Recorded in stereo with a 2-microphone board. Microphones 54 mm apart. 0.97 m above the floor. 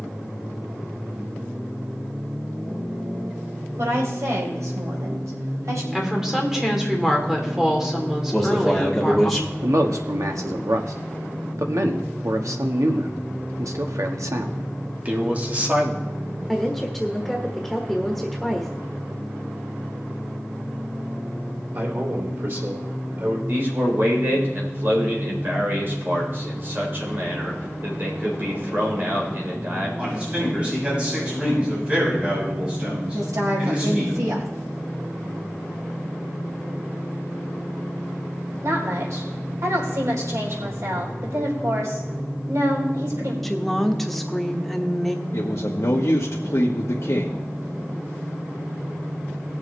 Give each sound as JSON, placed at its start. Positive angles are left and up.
{"t": 3.8, "sound": "a woman speaking", "side_deg": -60, "distance_m": 3.5}
{"t": 5.9, "sound": "a woman speaking", "side_deg": -10, "distance_m": 3.0}
{"t": 8.3, "sound": "a man speaking", "side_deg": 0, "distance_m": 3.0}
{"t": 9.6, "sound": "a man speaking", "side_deg": -80, "distance_m": 1.3}
{"t": 15.1, "sound": "a man speaking", "side_deg": -30, "distance_m": 1.9}
{"t": 16.5, "sound": "a woman speaking", "side_deg": 0, "distance_m": 1.3}
{"t": 21.8, "sound": "a man speaking", "side_deg": -50, "distance_m": 3.0}
{"t": 23.5, "sound": "a man speaking", "side_deg": -40, "distance_m": 4.0}
{"t": 30.0, "sound": "a man speaking", "side_deg": -25, "distance_m": 6.5}
{"t": 33.1, "sound": "a woman speaking", "side_deg": -85, "distance_m": 4.5}
{"t": 38.6, "sound": "a woman speaking", "side_deg": -75, "distance_m": 4.0}
{"t": 43.4, "sound": "a woman speaking", "side_deg": 5, "distance_m": 1.2}
{"t": 45.3, "sound": "a man speaking", "side_deg": 80, "distance_m": 1.0}